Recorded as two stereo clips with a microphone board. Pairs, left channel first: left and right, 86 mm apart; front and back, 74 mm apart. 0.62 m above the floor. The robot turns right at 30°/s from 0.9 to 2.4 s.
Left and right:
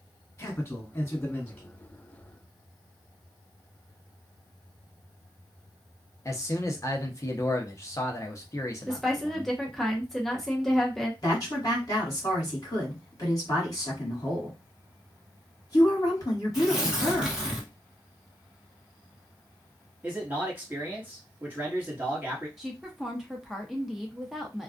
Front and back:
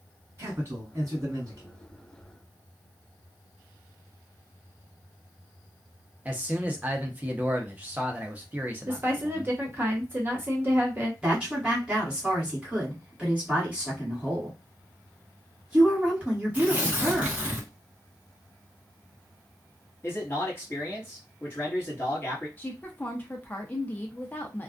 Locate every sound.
0.4 s a man speaking: 145° left, 1.6 m; by 1.7 s 170° left, 1.6 m
6.2 s a man speaking: 125° left, 0.6 m
8.9 s a woman speaking: 175° left, 0.8 m
11.2 s a woman speaking: 110° left, 1.5 m
16.5 s tearing paper: 160° right, 0.7 m
20.0 s a man speaking: 35° right, 1.3 m
22.6 s a woman speaking: 10° right, 0.5 m